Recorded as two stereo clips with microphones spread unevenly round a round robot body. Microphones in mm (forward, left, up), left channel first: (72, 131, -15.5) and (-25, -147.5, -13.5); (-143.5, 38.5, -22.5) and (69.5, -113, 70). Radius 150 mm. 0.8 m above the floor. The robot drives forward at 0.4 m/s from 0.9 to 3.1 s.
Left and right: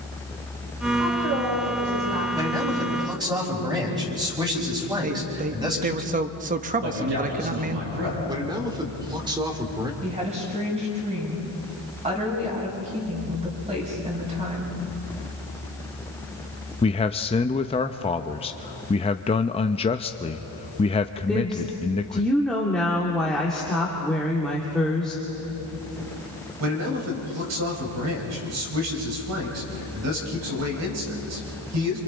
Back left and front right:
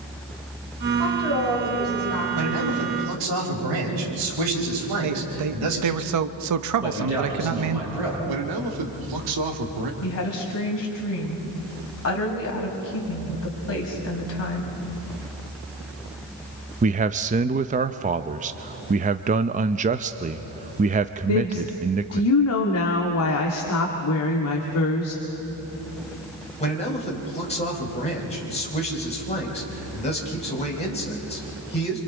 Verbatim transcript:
An elephant plucks off a branch and swishes his flanks, They, and thus they were so so troublesome that I could not name them. When an elephant plucks off a branch, He had a strange dream, utterly out of keeping with the place and the time. We have sinned with our fathers. We have done unjustly. We have committed Biggs, iniquity. Do you know now why I stopped wearing my furs? When an elephant plucks off a branch and swishes his flanks, and thus keeps away insects, he is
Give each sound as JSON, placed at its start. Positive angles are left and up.
{"t": 1.0, "sound": "a woman speaking", "azimuth_deg": -135, "distance_m": 9.5}
{"t": 2.4, "sound": "a man speaking", "azimuth_deg": -30, "distance_m": 5.5}
{"t": 5.0, "sound": "a man speaking", "azimuth_deg": -55, "distance_m": 0.9}
{"t": 6.8, "sound": "a man speaking", "azimuth_deg": -115, "distance_m": 9.5}
{"t": 8.3, "sound": "a man speaking", "azimuth_deg": -35, "distance_m": 2.5}
{"t": 10.0, "sound": "a woman speaking", "azimuth_deg": 180, "distance_m": 5.5}
{"t": 16.8, "sound": "a man speaking", "azimuth_deg": 40, "distance_m": 0.5}
{"t": 21.3, "sound": "a woman speaking", "azimuth_deg": 160, "distance_m": 1.7}
{"t": 26.6, "sound": "a man speaking", "azimuth_deg": -150, "distance_m": 4.5}